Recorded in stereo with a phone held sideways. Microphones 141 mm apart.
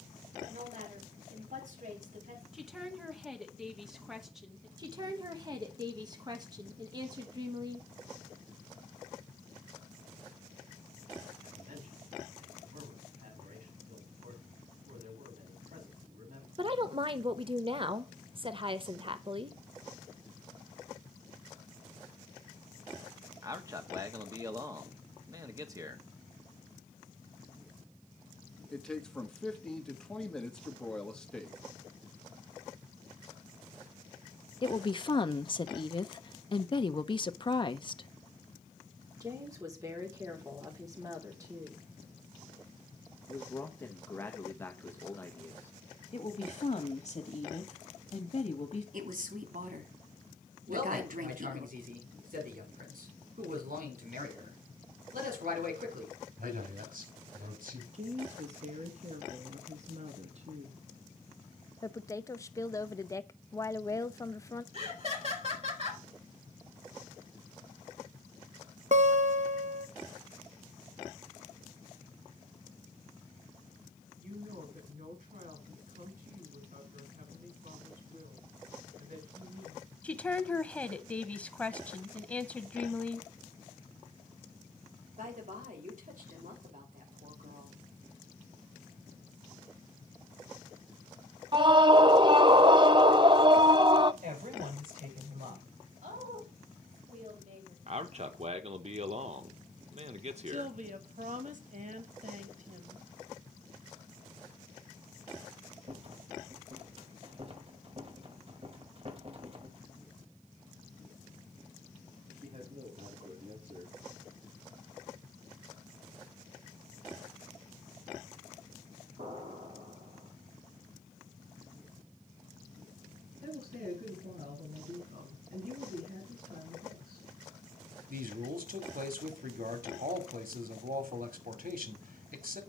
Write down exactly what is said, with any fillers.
No matter in what straits the pet. She turned her head at Davy's question. She turned her head at Davy's question and answered dreamily, "But I don't mind what we do now," said Hyacinth happily. Our chuck wagon will be along. Man, it gets here. It takes from fifteen to twenty minutes to broil a steak. It will be fun, said Edith, and Betty will be surprised. James was very careful of his mother, too. It brought them gradually back to his old ideas. It will be fun, said Edith, and Betty will be... It was sweet water. The well, guide drank my charming Zizi, said the young prince, who was longing to marry her. Let us ride away quickly. I know, yes. I don't see... James was very careful of his mother, too. A potato spilled over the deck, while a whale from the front... You know that no trial can come to you without your heavenly Father's will, and that you need... She turned her head at Davy's question and answered dreamily, "By the by, you touched him up about that poor girl." Oh! Everyone has taken him up. Oh, squealed David. Our chuck wagon will be along. Man, it gets here. Sylvia promised and thanked him. She has no adequate answer. I will stay a good while when they do come, and you will be happy time with us. These rules took place with regard to all places of lawful exportation, except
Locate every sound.
0.4 s a woman speaking: 70° right (ahead or behind), 8 m
2.5 s a woman speaking: 5° right (ahead or behind), 1.9 m
4.8 s a woman speaking: 30° right (ahead or behind), 1.2 m
11.4 s a man speaking: 70° right (ahead or behind), 8.5 m
16.6 s a woman speaking: 40° right (ahead or behind), 0.7 m
23.4 s a man speaking: 25° right (ahead or behind), 1.5 m
28.7 s a man speaking: 5° left (ahead or behind), 2 m
34.6 s a woman speaking: 35° left (ahead or behind), 0.7 m
39.2 s a woman speaking: 25° right (ahead or behind), 3 m
43.3 s a man speaking: 15° left (ahead or behind), 1.1 m
46.1 s a woman speaking: 45° left (ahead or behind), 1.6 m
48.9 s a woman speaking: 75° right (ahead or behind), 2.5 m
50.7 s a man speaking: 80° right, 4 m
56.4 s a man speaking: 85° right, 6 m
57.9 s a woman speaking: 55° right (ahead or behind), 1.5 m
61.8 s a woman speaking: 20° left (ahead or behind), 0.6 m
64.7 s laughter: 50° right (ahead or behind), 4.5 m
68.9 s a guitar: 55° right (ahead or behind), 0.9 m
74.2 s a woman speaking: 90° right, 7 m
80.0 s a woman speaking: 10° left (ahead or behind), 0.8 m
85.2 s a woman speaking: 65° right (ahead or behind), 3.5 m
91.5 s a scream: 35° right (ahead or behind), 0.6 m
94.2 s a woman speaking: 80° right, 5.5 m
96.0 s a woman speaking: 60° right (ahead or behind), 5 m
97.9 s a man speaking: 50° right (ahead or behind), 1.1 m
100.5 s a woman speaking: 60° right (ahead or behind), 1.5 m
105.9 s a rattle: 40° right (ahead or behind), 1.9 m
112.3 s a man speaking: 65° right (ahead or behind), 6.5 m
119.2 s an explosion: 65° right (ahead or behind), 5 m
123.4 s a woman speaking: 85° right, 7 m
128.1 s a man speaking: 80° right, 2 m